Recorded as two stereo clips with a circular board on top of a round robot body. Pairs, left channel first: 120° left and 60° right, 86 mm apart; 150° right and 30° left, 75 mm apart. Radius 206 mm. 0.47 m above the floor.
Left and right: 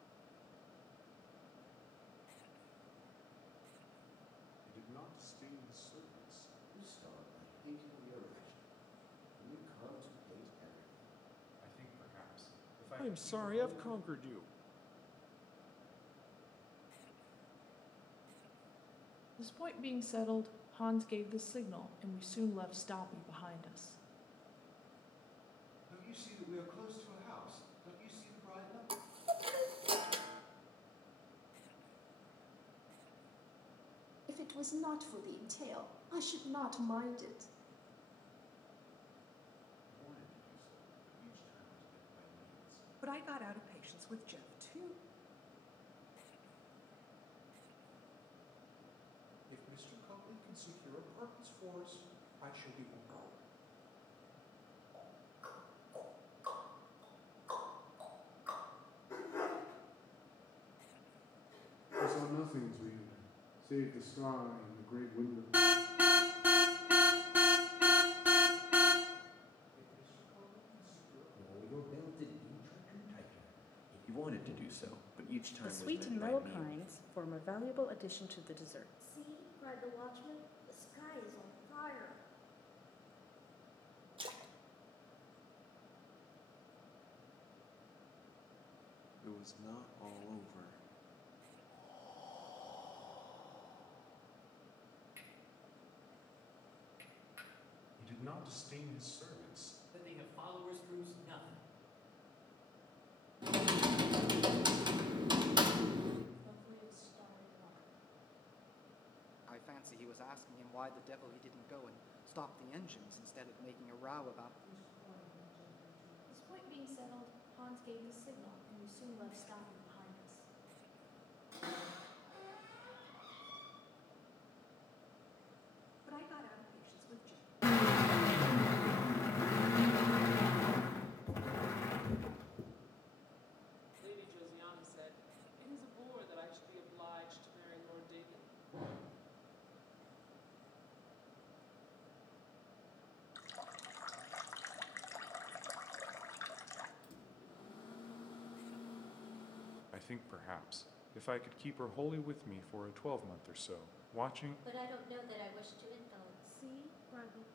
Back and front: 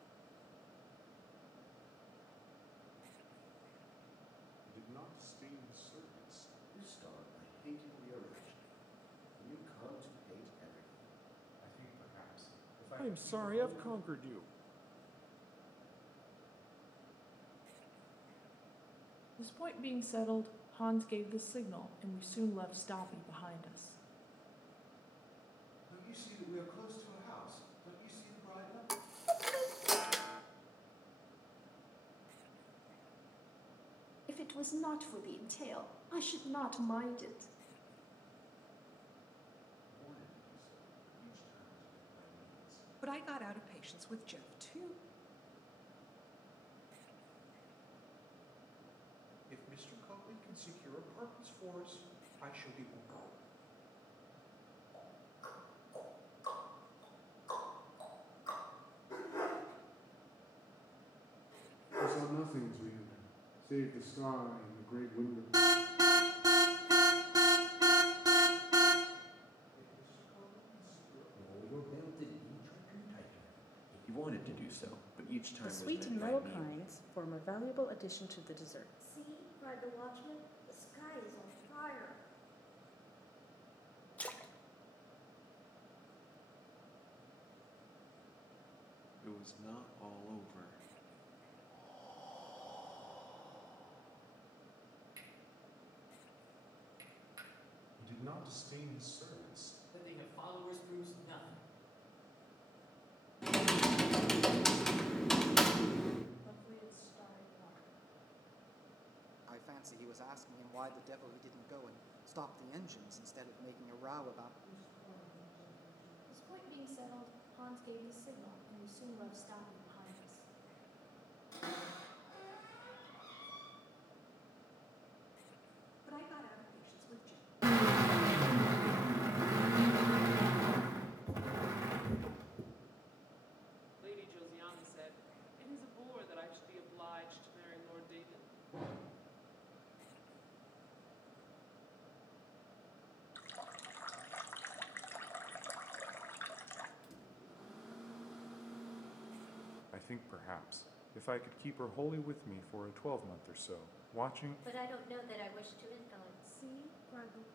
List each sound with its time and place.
4.7 s a man speaking: 60° left, 2.5 m; by 6.6 s 120° left, 2 m
6.7 s a man speaking: 90° right, 8 m
11.6 s a man speaking: 160° right, 3 m
13.0 s a man speaking: 15° left, 0.8 m
19.4 s a woman speaking: 175° right, 1.1 m
25.9 s a man speaking: 135° right, 5.5 m
28.9 s a chime: 55° right, 0.6 m
34.3 s a woman speaking: 85° right, 1.7 m
39.9 s a man speaking: 170° right, 5 m
43.0 s a woman speaking: 60° right, 1.3 m
49.5 s a man speaking: 40° right, 3.5 m
53.1 s a clink: 120° right, 3 m
54.9 s ticking: 130° right, 6.5 m
59.1 s a dog barking: 175° left, 3 m
62.0 s a man speaking: 165° left, 2 m
65.5 s an alarm: 10° left, 1.9 m
69.8 s a man speaking: 130° right, 3.5 m
71.4 s a man speaking: 175° right, 3.5 m
74.1 s a man speaking: 170° left, 1.4 m
75.6 s a woman speaking: straight behind, 1.1 m
79.0 s a woman speaking: 165° left, 2 m
84.2 s a splash: 80° right, 0.7 m
89.2 s a man speaking: 140° left, 1.1 m
91.7 s breathing: 145° left, 4 m
95.2 s cutlery clinking: 5° right, 3 m
98.0 s a man speaking: 25° left, 4.5 m
99.9 s a man speaking: 125° right, 5.5 m
103.4 s typing on a keyboard: 65° right, 1.2 m
106.4 s a woman speaking: 90° right, 4.5 m
109.5 s a man speaking: 50° left, 0.9 m
114.6 s a woman speaking: 150° right, 3.5 m
116.3 s a woman speaking: 5° right, 4.5 m
121.5 s a cupboard door: 115° right, 4 m
126.1 s a woman speaking: 175° left, 2.5 m
127.6 s a drill: 70° left, 2.0 m
134.0 s a woman speaking: 30° right, 2 m
138.7 s a thud: 60° right, 6 m
143.3 s a running tap: 165° left, 0.8 m
147.0 s a microwave: 110° left, 1.5 m
149.9 s a man speaking: 155° right, 0.8 m
154.7 s a woman speaking: 85° right, 2.5 m
156.4 s a woman speaking: 125° right, 1.4 m